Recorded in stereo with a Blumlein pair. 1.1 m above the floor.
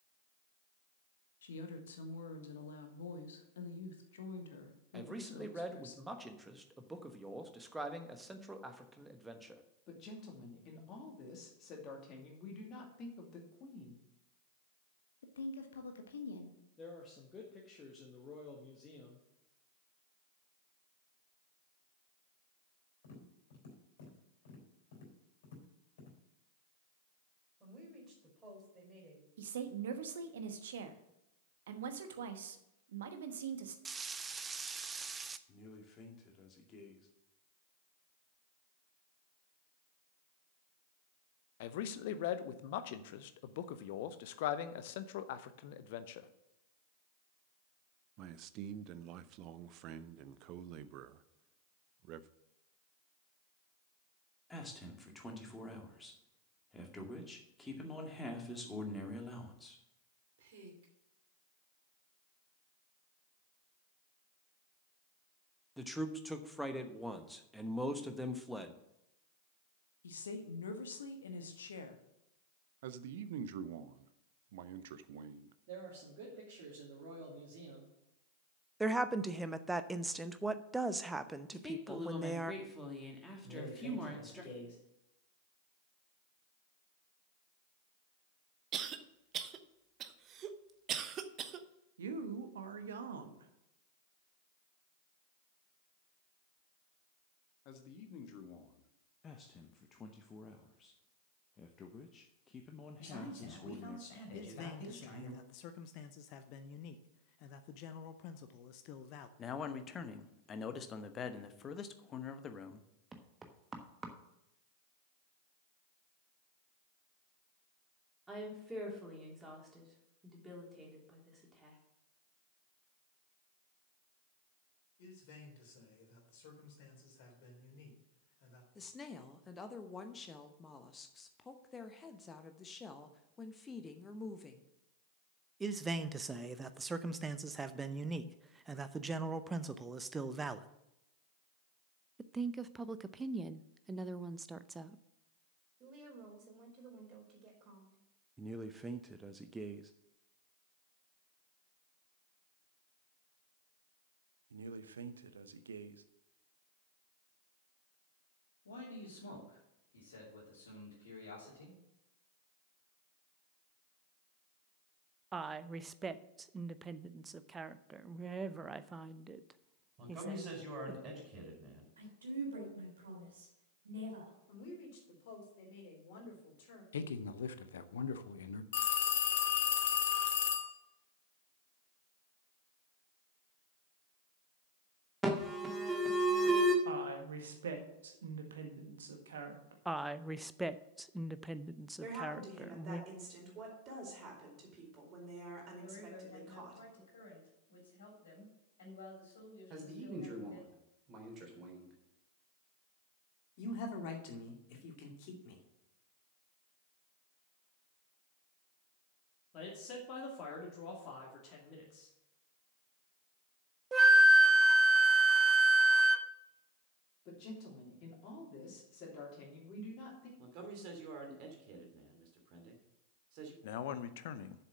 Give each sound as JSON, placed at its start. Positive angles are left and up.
{"t": 1.4, "sound": "a woman speaking", "azimuth_deg": 65, "distance_m": 1.5}
{"t": 4.9, "sound": "a man speaking", "azimuth_deg": -10, "distance_m": 1.3}
{"t": 9.9, "sound": "a woman speaking", "azimuth_deg": 30, "distance_m": 2.5}
{"t": 15.2, "sound": "a woman speaking", "azimuth_deg": 65, "distance_m": 1.3}
{"t": 16.8, "sound": "a man speaking", "azimuth_deg": 20, "distance_m": 1.6}
{"t": 23.0, "sound": "tapping", "azimuth_deg": 60, "distance_m": 4.0}
{"t": 27.6, "sound": "a woman speaking", "azimuth_deg": -15, "distance_m": 4.0}
{"t": 29.4, "sound": "a woman speaking", "azimuth_deg": -60, "distance_m": 1.2}
{"t": 33.9, "sound": "frying", "azimuth_deg": -15, "distance_m": 0.5}
{"t": 35.5, "sound": "a man speaking", "azimuth_deg": 30, "distance_m": 2.0}
{"t": 41.6, "sound": "a man speaking", "azimuth_deg": 50, "distance_m": 0.8}
{"t": 48.2, "sound": "a man speaking", "azimuth_deg": -40, "distance_m": 0.6}
{"t": 54.5, "sound": "a man speaking", "azimuth_deg": 10, "distance_m": 2.0}
{"t": 60.4, "sound": "a woman speaking", "azimuth_deg": -60, "distance_m": 2.5}
{"t": 65.8, "sound": "a man speaking", "azimuth_deg": 0, "distance_m": 1.1}
{"t": 70.0, "sound": "a woman speaking", "azimuth_deg": 70, "distance_m": 1.3}
{"t": 72.8, "sound": "a man speaking", "azimuth_deg": -55, "distance_m": 0.6}
{"t": 75.7, "sound": "a man speaking", "azimuth_deg": -50, "distance_m": 2.5}
{"t": 78.8, "sound": "a woman speaking", "azimuth_deg": -5, "distance_m": 0.7}
{"t": 81.5, "sound": "a woman speaking", "azimuth_deg": 5, "distance_m": 2.5}
{"t": 83.4, "sound": "a man speaking", "azimuth_deg": 45, "distance_m": 4.0}
{"t": 88.7, "sound": "a cough", "azimuth_deg": -30, "distance_m": 1.0}
{"t": 92.0, "sound": "a woman speaking", "azimuth_deg": -65, "distance_m": 1.1}
{"t": 97.7, "sound": "a man speaking", "azimuth_deg": 40, "distance_m": 1.4}
{"t": 99.2, "sound": "a man speaking", "azimuth_deg": 20, "distance_m": 0.9}
{"t": 103.0, "sound": "a man speaking", "azimuth_deg": 45, "distance_m": 4.5}
{"t": 104.3, "sound": "a man speaking", "azimuth_deg": 40, "distance_m": 0.7}
{"t": 109.4, "sound": "a man speaking", "azimuth_deg": 25, "distance_m": 1.0}
{"t": 113.1, "sound": "knocking", "azimuth_deg": -15, "distance_m": 1.3}
{"t": 118.3, "sound": "a woman speaking", "azimuth_deg": -10, "distance_m": 3.5}
{"t": 125.0, "sound": "a man speaking", "azimuth_deg": 50, "distance_m": 3.5}
{"t": 128.8, "sound": "a woman speaking", "azimuth_deg": 15, "distance_m": 1.0}
{"t": 135.6, "sound": "a man speaking", "azimuth_deg": -15, "distance_m": 0.7}
{"t": 142.2, "sound": "a woman speaking", "azimuth_deg": -15, "distance_m": 0.6}
{"t": 145.8, "sound": "a woman speaking", "azimuth_deg": -30, "distance_m": 4.0}
{"t": 148.4, "sound": "a man speaking", "azimuth_deg": -10, "distance_m": 0.6}
{"t": 154.5, "sound": "a man speaking", "azimuth_deg": -70, "distance_m": 0.7}
{"t": 158.7, "sound": "a man speaking", "azimuth_deg": 65, "distance_m": 3.0}
{"t": 165.3, "sound": "a woman speaking", "azimuth_deg": -15, "distance_m": 0.6}
{"t": 170.0, "sound": "a man speaking", "azimuth_deg": -30, "distance_m": 5.0}
{"t": 172.0, "sound": "a woman speaking", "azimuth_deg": -70, "distance_m": 3.5}
{"t": 174.5, "sound": "a woman speaking", "azimuth_deg": 55, "distance_m": 3.5}
{"t": 176.9, "sound": "a man speaking", "azimuth_deg": 65, "distance_m": 0.7}
{"t": 178.7, "sound": "a phone ringing", "azimuth_deg": 60, "distance_m": 0.8}
{"t": 185.2, "sound": "an alarm", "azimuth_deg": -5, "distance_m": 1.5}
{"t": 186.8, "sound": "a woman speaking", "azimuth_deg": -65, "distance_m": 1.7}
{"t": 189.8, "sound": "a woman speaking", "azimuth_deg": -5, "distance_m": 0.5}
{"t": 192.0, "sound": "a woman speaking", "azimuth_deg": -30, "distance_m": 4.5}
{"t": 195.8, "sound": "a woman speaking", "azimuth_deg": 65, "distance_m": 3.5}
{"t": 199.7, "sound": "a man speaking", "azimuth_deg": -30, "distance_m": 3.5}
{"t": 203.6, "sound": "a man speaking", "azimuth_deg": 45, "distance_m": 2.5}
{"t": 209.5, "sound": "a man speaking", "azimuth_deg": 35, "distance_m": 2.5}
{"t": 213.9, "sound": "a flute", "azimuth_deg": -20, "distance_m": 0.7}
{"t": 217.2, "sound": "a woman speaking", "azimuth_deg": 35, "distance_m": 3.5}
{"t": 220.4, "sound": "a man speaking", "azimuth_deg": -40, "distance_m": 2.5}
{"t": 223.6, "sound": "a man speaking", "azimuth_deg": 55, "distance_m": 0.7}